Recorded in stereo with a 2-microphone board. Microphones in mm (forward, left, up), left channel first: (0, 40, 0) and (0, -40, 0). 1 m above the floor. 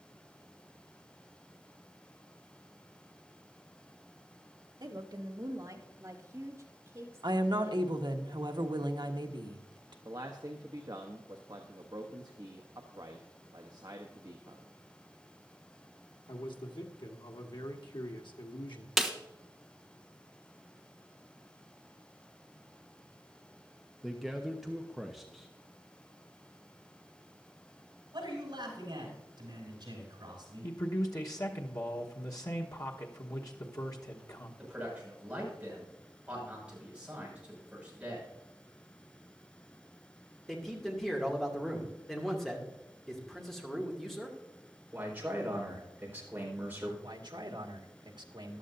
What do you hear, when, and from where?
4.8 s a woman speaking: 60° right (ahead or behind), 1.1 m; by 8.2 s 25° right (ahead or behind), 4.5 m
7.2 s a woman speaking: 65° right (ahead or behind), 1.3 m
10.1 s a man speaking: 55° right (ahead or behind), 1.1 m
16.3 s a man speaking: 70° left (ahead or behind), 1.7 m
19.0 s a snare drum: centre (ahead or behind), 1.3 m
24.0 s a man speaking: centre (ahead or behind), 1.0 m
28.1 s a man speaking: 60° right (ahead or behind), 6 m
30.6 s a man speaking: 45° left (ahead or behind), 1.2 m
34.6 s a man speaking: 15° right (ahead or behind), 6 m
40.5 s a man speaking: 5° left (ahead or behind), 2.5 m
44.9 s a man speaking: 20° right (ahead or behind), 4 m
47.0 s a man speaking: 70° right (ahead or behind), 1.9 m